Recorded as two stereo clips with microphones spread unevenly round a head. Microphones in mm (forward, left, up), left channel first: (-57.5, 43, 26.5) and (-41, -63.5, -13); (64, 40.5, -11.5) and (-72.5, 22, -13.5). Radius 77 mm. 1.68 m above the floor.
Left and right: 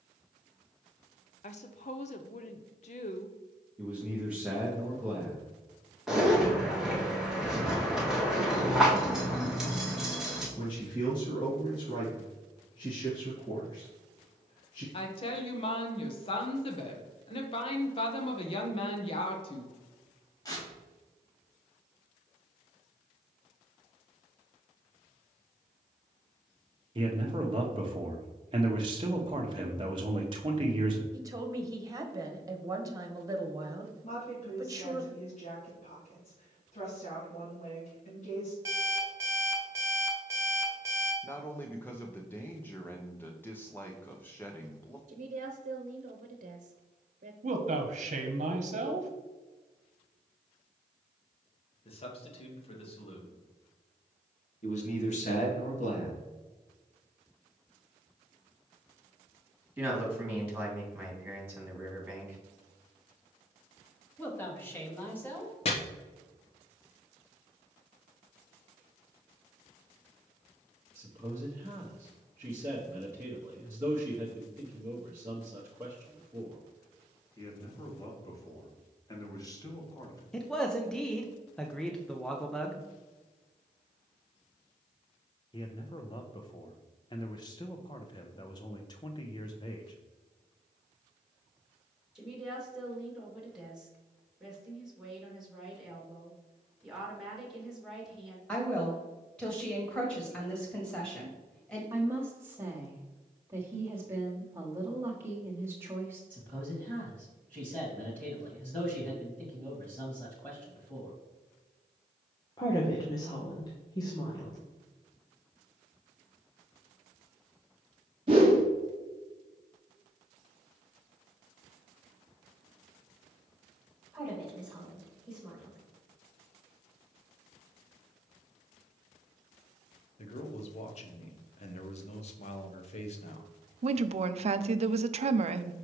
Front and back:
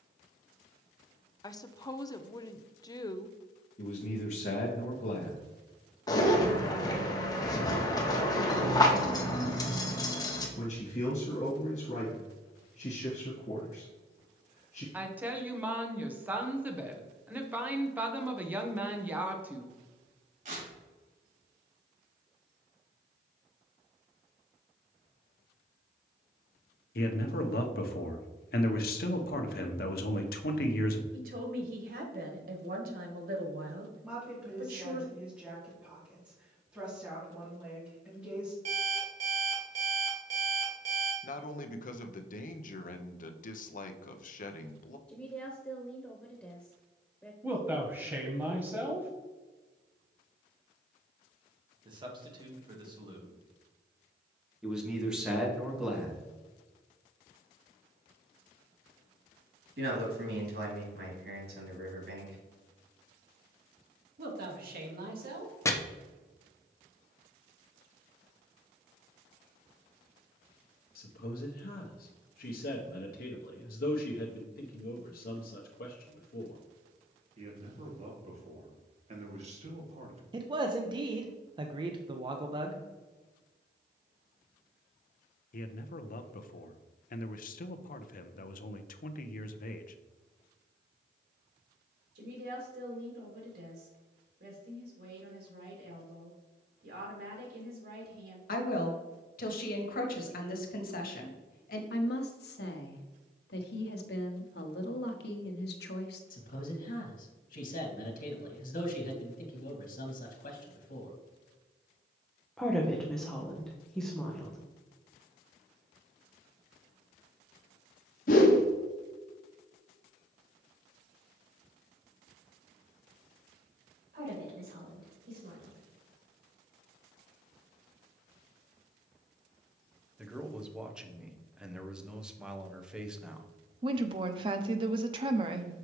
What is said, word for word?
I suppose it wouldn't do. He was neither sad nor glad. When she feels her ovaries ripen, she shifts her quarters. She I tell you, man, your son's a bear, and a fine fathom of a young man ye are too. He had never loved before, and there was still a part of him that was only twenty years. He told me he had been, at one time, a little wild. Matvey put his hands in his jacket pockets, thrust out one leg, and gazed. Not only because of the danger and a dislike of shedding blood. Dmitrij still leaned over the desk. Wilt thou shame thyself? The substitute for the salute. He was neither sad nor glad. Do not look for me until I make my appearance on the riverbank. Wilt thou shame thyself? Suppose it has, she said meditatively, as though she had been thinking over some such question before. He had never loved before, and there was still a part of him. It was indeed, agreed the Wogglebug. He had never loved before, and there was still a part of him that was only twenty years of age. Dmitrij still leaned over the desk, resting his weight on his right elbow, the automatic in his right hand. I will, till she encroaches on this concession. And I must say that he has been a little lucky in his choice. Suppose it has, she said meditatively, as though she had been thinking over some such question before. Part of it, Miss Holland, he smiled. Part of it, Miss Holland, he smiled. The girl was watching me, and there was no smile on her face now. Winterbourne fancied there was a tremor in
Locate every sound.
1.4 s a woman speaking: 70° left, 0.6 m
3.8 s a man speaking: 15° left, 0.9 m
6.1 s a zipper: 40° left, 1.3 m
10.6 s a man speaking: 45° left, 1.8 m
14.9 s a woman speaking: 110° left, 1.1 m
20.4 s tearing paper: 155° left, 3 m
26.9 s a man speaking: 15° right, 0.9 m
31.1 s a woman speaking: 145° right, 1.5 m
34.0 s a woman speaking: 110° left, 2.5 m
38.6 s an alarm clock: 155° right, 1.8 m
41.2 s a man speaking: 30° left, 0.7 m
45.1 s a woman speaking: 75° right, 0.8 m
47.4 s a man speaking: 100° right, 1.0 m
51.9 s a man speaking: 130° left, 1.6 m
54.6 s a man speaking: 100° left, 1.9 m
59.8 s a man speaking: 160° right, 3 m
64.2 s a man speaking: 170° left, 1.9 m
65.7 s chopping: 75° left, 0.9 m
71.0 s a man speaking: straight ahead, 0.9 m
77.4 s a man speaking: 150° left, 1.8 m
80.3 s a man speaking: 150° left, 0.6 m
85.5 s a man speaking: 35° left, 0.6 m
92.2 s a woman speaking: 170° right, 2.5 m
98.5 s a woman speaking: 20° left, 1.4 m
101.9 s a woman speaking: 5° right, 1.0 m
106.3 s a man speaking: 25° left, 1.6 m
112.6 s a woman speaking: 90° left, 0.9 m
118.3 s a whoosh: 15° right, 0.9 m
124.1 s a woman speaking: 165° right, 2.5 m
130.2 s a man speaking: 105° left, 0.9 m
133.8 s a woman speaking: 115° right, 0.5 m